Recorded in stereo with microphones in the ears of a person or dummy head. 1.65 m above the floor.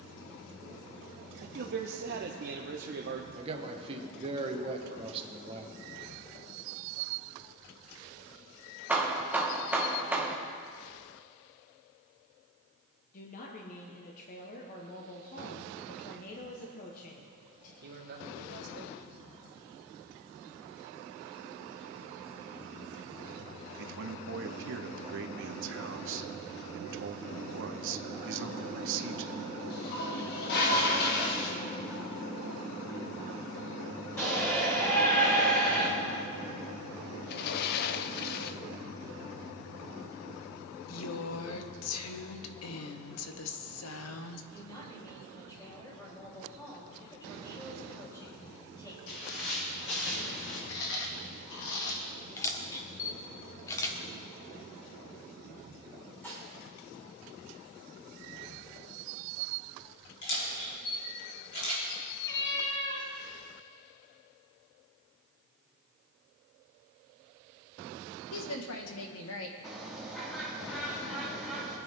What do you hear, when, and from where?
1.4 s a man speaking: 60° right (ahead or behind), 0.8 m
3.4 s a man speaking: 25° right (ahead or behind), 1.4 m
8.9 s hammering: 10° right (ahead or behind), 1.3 m
13.1 s a woman speaking: 50° left (ahead or behind), 1.4 m
17.8 s a man speaking: 60° right (ahead or behind), 1.8 m
23.8 s a man speaking: 65° right (ahead or behind), 0.8 m
29.7 s a toilet flushing: 55° left (ahead or behind), 1.8 m
34.2 s a shout: 10° left (ahead or behind), 6 m
37.2 s a sliding door: 60° left (ahead or behind), 0.5 m
40.9 s a woman speaking: 85° left, 1.1 m
44.5 s a woman speaking: 15° left (ahead or behind), 4 m
49.1 s footsteps: 60° left (ahead or behind), 4.5 m; by 50.6 s 70° left (ahead or behind), 6 m
50.7 s chewing: 65° left (ahead or behind), 1.8 m
52.4 s a camera shutter: 20° left (ahead or behind), 1.3 m
56.2 s dishes clattering: 10° left (ahead or behind), 3.5 m
60.2 s a camera shutter: 55° left (ahead or behind), 4 m
62.2 s a cat meowing: 25° left (ahead or behind), 5 m
68.3 s a woman speaking: 75° left (ahead or behind), 1.8 m
69.6 s a bird: centre (ahead or behind), 2 m